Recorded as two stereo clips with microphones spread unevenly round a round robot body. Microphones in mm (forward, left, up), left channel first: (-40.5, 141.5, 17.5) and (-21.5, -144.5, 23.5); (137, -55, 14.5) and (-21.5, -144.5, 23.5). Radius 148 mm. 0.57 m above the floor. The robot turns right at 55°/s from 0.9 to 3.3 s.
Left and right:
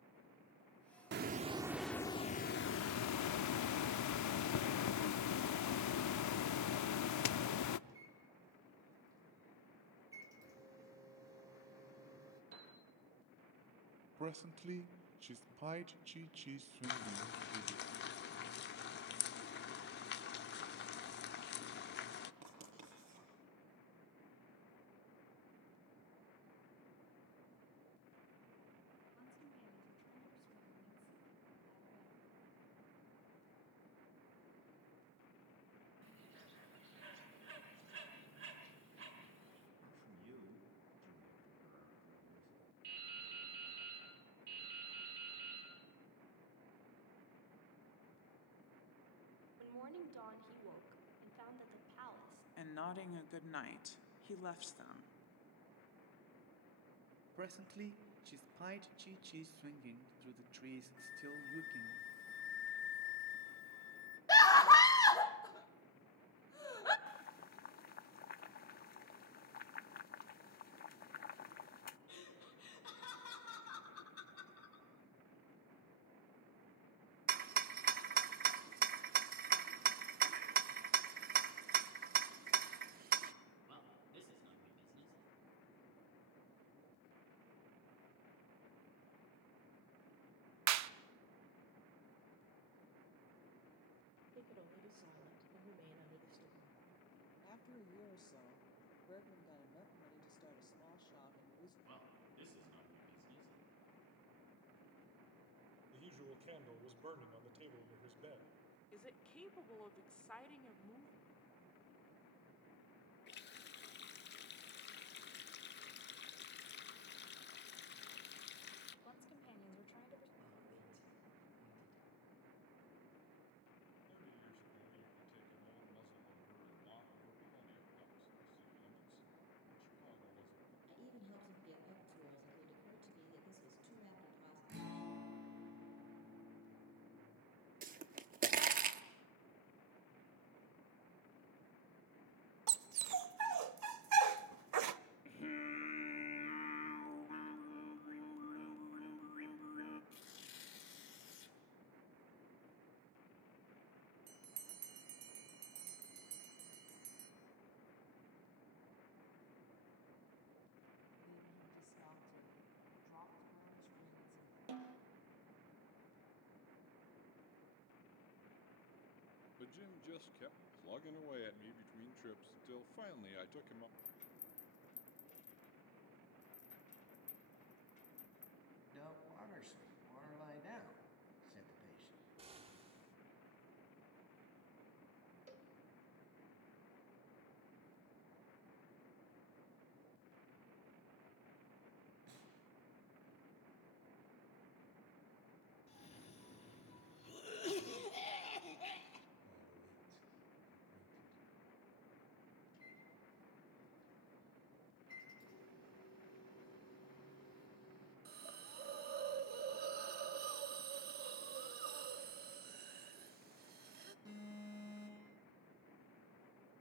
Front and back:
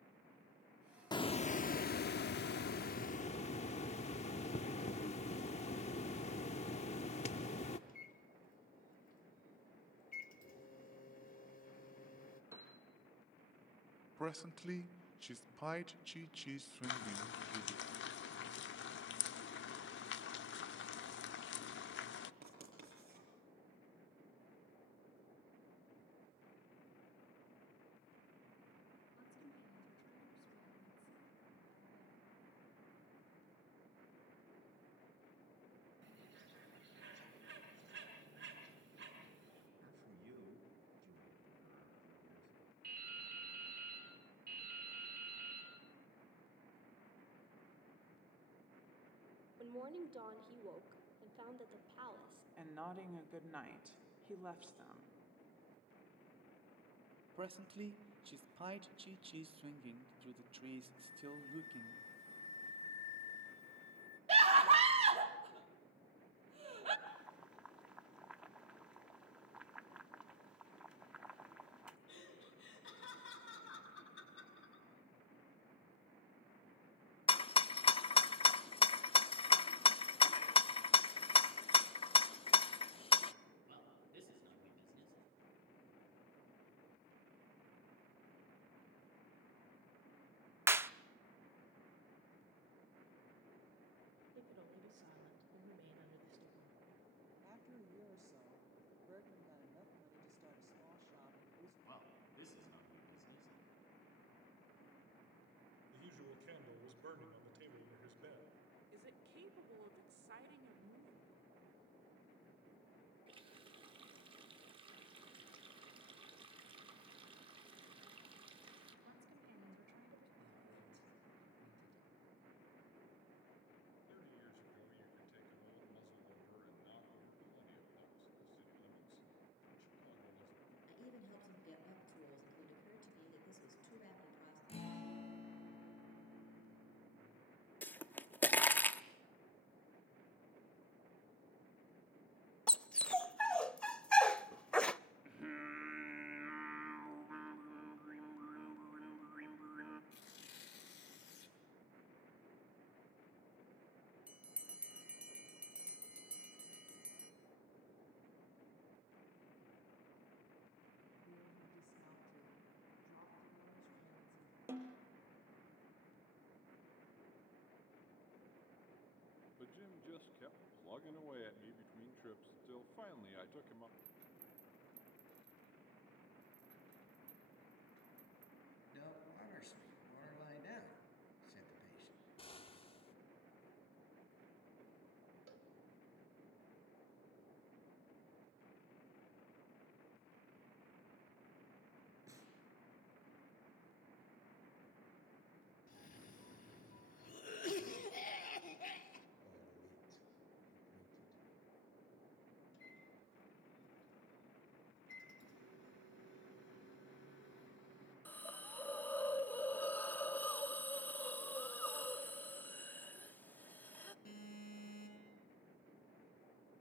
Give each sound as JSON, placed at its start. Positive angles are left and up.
{"t": 1.1, "sound": "a hiss", "azimuth_deg": -35, "distance_m": 0.6}
{"t": 7.9, "sound": "a microwave", "azimuth_deg": -5, "distance_m": 2.5}
{"t": 12.5, "sound": "a piano", "azimuth_deg": -75, "distance_m": 4.5}
{"t": 14.2, "sound": "a man speaking", "azimuth_deg": -60, "distance_m": 0.7}
{"t": 16.8, "sound": "frying", "azimuth_deg": 40, "distance_m": 0.7}
{"t": 22.4, "sound": "writing", "azimuth_deg": -120, "distance_m": 8.0}
{"t": 29.1, "sound": "a woman speaking", "azimuth_deg": 5, "distance_m": 8.5}
{"t": 36.0, "sound": "a bird", "azimuth_deg": -135, "distance_m": 6.0}
{"t": 39.8, "sound": "a man speaking", "azimuth_deg": -130, "distance_m": 6.5}
{"t": 42.8, "sound": "dripping", "azimuth_deg": -115, "distance_m": 6.5}
{"t": 49.6, "sound": "a woman speaking", "azimuth_deg": -85, "distance_m": 1.7}
{"t": 52.6, "sound": "a woman speaking", "azimuth_deg": 125, "distance_m": 1.0}
{"t": 57.4, "sound": "a man speaking", "azimuth_deg": -110, "distance_m": 1.2}
{"t": 61.0, "sound": "a flute", "azimuth_deg": 70, "distance_m": 1.7}
{"t": 64.3, "sound": "a scream", "azimuth_deg": 165, "distance_m": 1.2}
{"t": 67.1, "sound": "boiling", "azimuth_deg": 125, "distance_m": 0.6}
{"t": 72.1, "sound": "laughter", "azimuth_deg": 50, "distance_m": 5.0}
{"t": 77.3, "sound": "a rattle", "azimuth_deg": -30, "distance_m": 0.5}
{"t": 83.7, "sound": "a man speaking", "azimuth_deg": -115, "distance_m": 7.5}
{"t": 90.7, "sound": "a clap", "azimuth_deg": -70, "distance_m": 0.7}
{"t": 94.3, "sound": "a woman speaking", "azimuth_deg": -145, "distance_m": 1.7}
{"t": 97.4, "sound": "a woman speaking", "azimuth_deg": 150, "distance_m": 1.2}
{"t": 101.8, "sound": "a man speaking", "azimuth_deg": -45, "distance_m": 6.0}
{"t": 105.9, "sound": "a man speaking", "azimuth_deg": -155, "distance_m": 2.5}
{"t": 108.9, "sound": "a woman speaking", "azimuth_deg": 180, "distance_m": 1.5}
{"t": 113.3, "sound": "a running tap", "azimuth_deg": 140, "distance_m": 1.0}
{"t": 119.0, "sound": "a woman speaking", "azimuth_deg": 165, "distance_m": 3.0}
{"t": 120.4, "sound": "a man speaking", "azimuth_deg": -130, "distance_m": 7.5}
{"t": 124.1, "sound": "a man speaking", "azimuth_deg": 20, "distance_m": 3.0}
{"t": 130.9, "sound": "a woman speaking", "azimuth_deg": -15, "distance_m": 7.0}
{"t": 134.7, "sound": "a guitar", "azimuth_deg": -30, "distance_m": 7.5}
{"t": 137.8, "sound": "a pop", "azimuth_deg": -40, "distance_m": 0.9}
{"t": 142.7, "sound": "a dog barking", "azimuth_deg": -55, "distance_m": 0.5}
{"t": 145.2, "sound": "singing", "azimuth_deg": 125, "distance_m": 1.2}
{"t": 150.1, "sound": "tearing paper", "azimuth_deg": 45, "distance_m": 2.0}
{"t": 154.3, "sound": "a bell", "azimuth_deg": -65, "distance_m": 2.5}
{"t": 161.2, "sound": "a woman speaking", "azimuth_deg": 65, "distance_m": 3.5}
{"t": 164.7, "sound": "a snare drum", "azimuth_deg": -75, "distance_m": 4.0}
{"t": 169.6, "sound": "a man speaking", "azimuth_deg": 100, "distance_m": 0.7}
{"t": 174.0, "sound": "a rattle", "azimuth_deg": 160, "distance_m": 1.4}
{"t": 178.9, "sound": "a man speaking", "azimuth_deg": 0, "distance_m": 4.0}
{"t": 182.4, "sound": "an explosion", "azimuth_deg": -20, "distance_m": 1.5}
{"t": 185.5, "sound": "a cowbell", "azimuth_deg": -150, "distance_m": 2.5}
{"t": 192.3, "sound": "a snare drum", "azimuth_deg": -80, "distance_m": 5.0}
{"t": 195.9, "sound": "a cough", "azimuth_deg": 35, "distance_m": 1.5}
{"t": 199.4, "sound": "a man speaking", "azimuth_deg": -40, "distance_m": 8.5}
{"t": 202.7, "sound": "a microwave", "azimuth_deg": 20, "distance_m": 6.5}
{"t": 208.2, "sound": "a hiss", "azimuth_deg": -45, "distance_m": 0.8}
{"t": 214.2, "sound": "an alarm", "azimuth_deg": -10, "distance_m": 6.5}